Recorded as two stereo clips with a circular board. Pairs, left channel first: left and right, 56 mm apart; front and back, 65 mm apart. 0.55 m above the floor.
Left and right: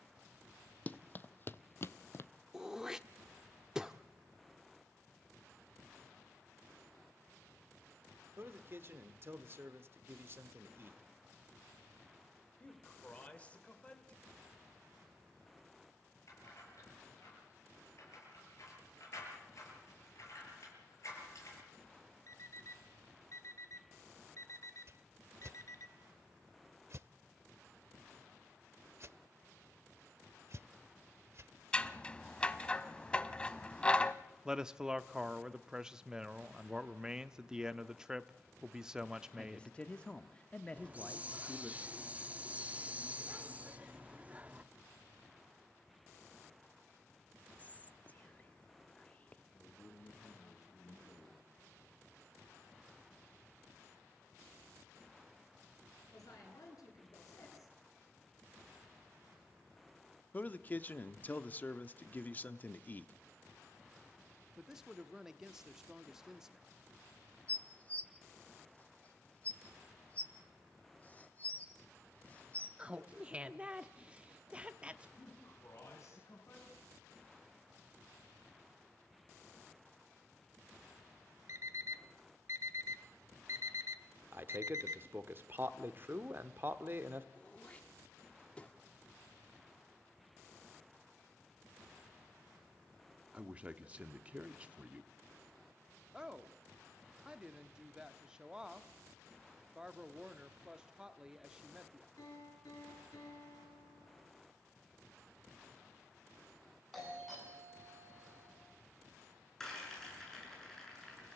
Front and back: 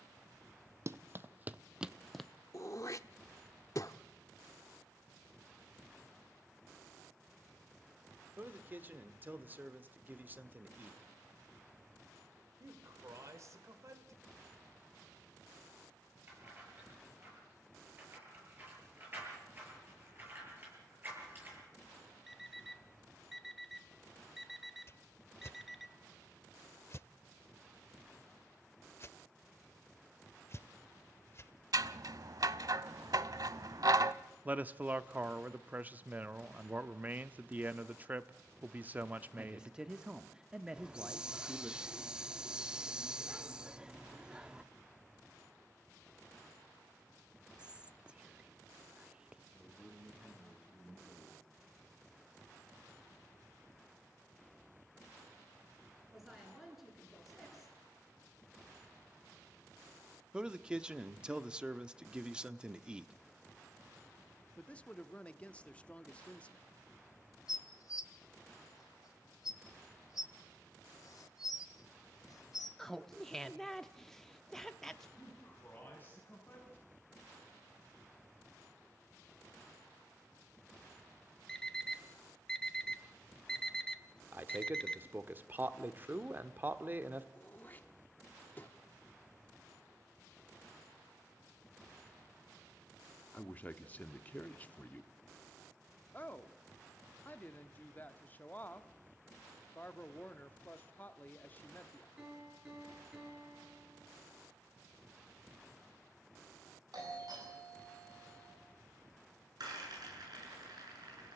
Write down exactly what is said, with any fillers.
Go to the kitchen and tell the servants to give you something to eat. You Christ, God. Let us fill our car with a precious mineral, and what remains at the end of the trip will be so much made. I visited his home and met his wife, who lived... Student lady. I was holding a candle to the inner door. Hosea one, two control six. Go to the kitchen and tell the servants to give you something to eat. But this would have run against their strongest instinct. Oh, yeah, that, that, that's... You Christ, God. I take it that this book is partly true and partly in a... I wish I could send the carriage for you. Oh, I didn't do that to show off. Barbara Warner flushed hotly as she met the...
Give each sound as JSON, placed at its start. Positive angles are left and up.
{"t": 0.9, "sound": "running footsteps", "azimuth_deg": 145, "distance_m": 0.9}
{"t": 2.5, "sound": "throat clearing", "azimuth_deg": -15, "distance_m": 0.8}
{"t": 8.4, "sound": "a man speaking", "azimuth_deg": -125, "distance_m": 1.2}
{"t": 12.6, "sound": "a man speaking", "azimuth_deg": 155, "distance_m": 2.5}
{"t": 16.3, "sound": "keys jangling", "azimuth_deg": 120, "distance_m": 9.0}
{"t": 22.3, "sound": "an alarm clock", "azimuth_deg": 90, "distance_m": 1.2}
{"t": 24.9, "sound": "a whoosh", "azimuth_deg": -50, "distance_m": 0.5}
{"t": 31.7, "sound": "scissors", "azimuth_deg": 160, "distance_m": 0.7}
{"t": 34.5, "sound": "a man speaking", "azimuth_deg": -155, "distance_m": 0.7}
{"t": 39.4, "sound": "a man speaking", "azimuth_deg": 125, "distance_m": 0.7}
{"t": 40.8, "sound": "a hiss", "azimuth_deg": -120, "distance_m": 0.7}
{"t": 47.6, "sound": "whispering", "azimuth_deg": 120, "distance_m": 0.8}
{"t": 49.5, "sound": "a man speaking", "azimuth_deg": 105, "distance_m": 8.0}
{"t": 56.1, "sound": "a woman speaking", "azimuth_deg": 95, "distance_m": 8.5}
{"t": 60.3, "sound": "a man speaking", "azimuth_deg": 115, "distance_m": 0.8}
{"t": 64.6, "sound": "a man speaking", "azimuth_deg": -30, "distance_m": 0.8}
{"t": 67.5, "sound": "dishes clattering", "azimuth_deg": 25, "distance_m": 1.5}
{"t": 72.8, "sound": "laughter", "azimuth_deg": -75, "distance_m": 0.6}
{"t": 75.2, "sound": "a man speaking", "azimuth_deg": 60, "distance_m": 4.5}
{"t": 81.5, "sound": "an alarm clock", "azimuth_deg": -75, "distance_m": 1.0}
{"t": 84.3, "sound": "a man speaking", "azimuth_deg": -130, "distance_m": 1.1}
{"t": 87.3, "sound": "throat clearing", "azimuth_deg": 40, "distance_m": 1.4}
{"t": 93.3, "sound": "a man speaking", "azimuth_deg": -45, "distance_m": 1.0}
{"t": 96.1, "sound": "a woman speaking", "azimuth_deg": -30, "distance_m": 0.9}
{"t": 102.2, "sound": "a piano", "azimuth_deg": 110, "distance_m": 6.5}
{"t": 106.9, "sound": "a doorbell", "azimuth_deg": 180, "distance_m": 8.5}
{"t": 109.6, "sound": "a rattle", "azimuth_deg": 170, "distance_m": 9.0}